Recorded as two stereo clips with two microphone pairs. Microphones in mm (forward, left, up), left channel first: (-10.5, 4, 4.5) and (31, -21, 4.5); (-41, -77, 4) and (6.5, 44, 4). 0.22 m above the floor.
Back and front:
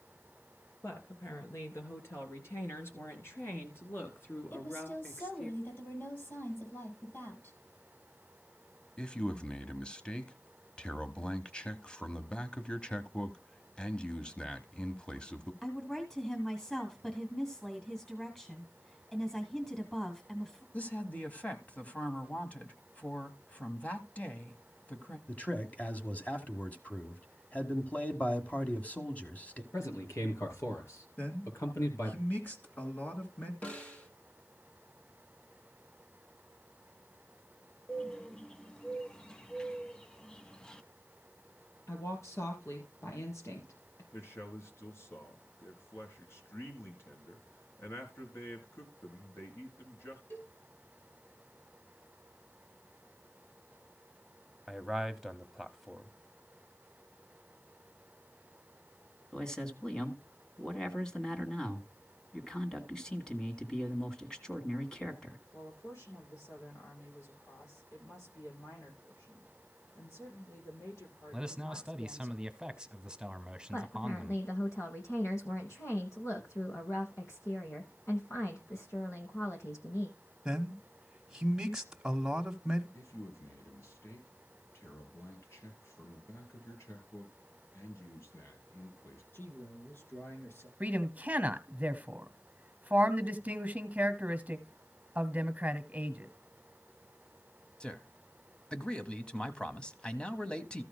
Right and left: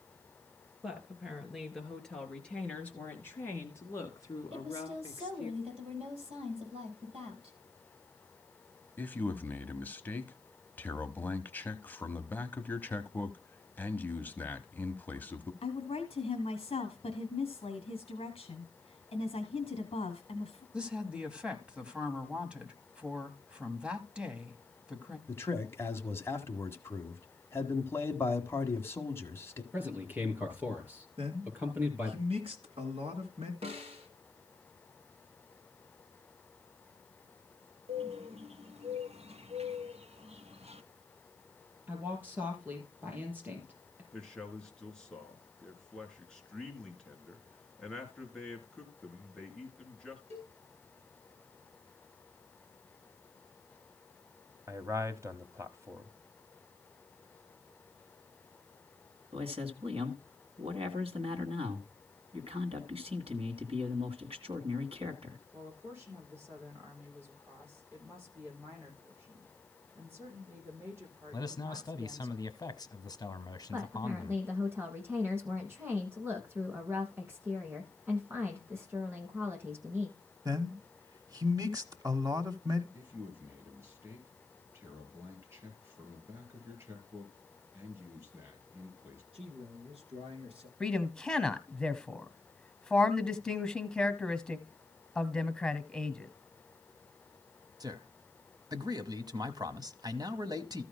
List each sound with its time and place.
0.8 s a woman speaking: 155° left, 3.5 m; by 5.5 s 155° right, 3 m
4.5 s a woman speaking: 110° left, 6 m
9.0 s a man speaking: 165° right, 1.1 m
15.6 s a woman speaking: 135° right, 2 m
20.7 s a woman speaking: 145° left, 1.5 m
25.3 s a man speaking: 170° right, 1.8 m
29.7 s a man speaking: 145° left, 4 m
31.2 s a man speaking: 105° left, 3 m
33.6 s a snare drum: 95° left, 2.5 m
37.9 s a bird: 80° left, 0.6 m
41.9 s a woman speaking: 145° left, 4.5 m
44.1 s a man speaking: 165° left, 3 m
50.3 s a cowbell: 105° left, 4 m
54.7 s a man speaking: 60° left, 1.0 m
59.3 s a man speaking: 80° left, 2 m
65.5 s a woman speaking: 140° left, 8 m
71.3 s a man speaking: 90° right, 1.3 m
73.7 s a woman speaking: 140° left, 10 m
80.5 s a man speaking: 35° left, 1.1 m
82.9 s a man speaking: 140° left, 5 m
89.3 s a man speaking: 115° left, 7.5 m
90.8 s a man speaking: 35° right, 1.2 m
97.8 s a man speaking: 100° left, 1.1 m